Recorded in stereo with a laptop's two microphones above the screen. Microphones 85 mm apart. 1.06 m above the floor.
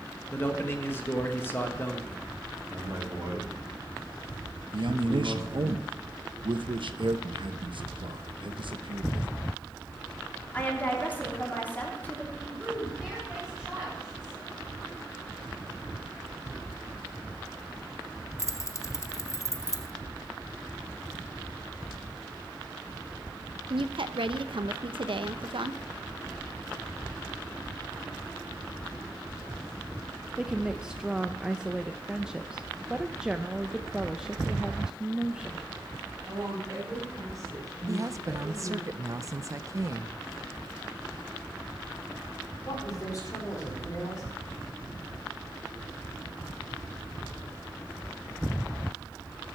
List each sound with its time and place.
0.3 s a man speaking: 25° left (ahead or behind), 1.1 m
2.7 s a man speaking: 35° right (ahead or behind), 2.5 m
4.7 s a man speaking: 75° right (ahead or behind), 0.8 m
10.5 s a woman speaking: 20° left (ahead or behind), 3 m
12.3 s a woman speaking: 10° right (ahead or behind), 6.5 m
18.4 s keys jangling: 40° left (ahead or behind), 0.8 m
23.7 s a woman speaking: 75° right (ahead or behind), 0.7 m
30.4 s a woman speaking: 10° right (ahead or behind), 0.5 m
36.3 s a woman speaking: 40° right (ahead or behind), 6.5 m
37.9 s a woman speaking: 40° right (ahead or behind), 0.5 m
42.6 s a woman speaking: 40° left (ahead or behind), 4 m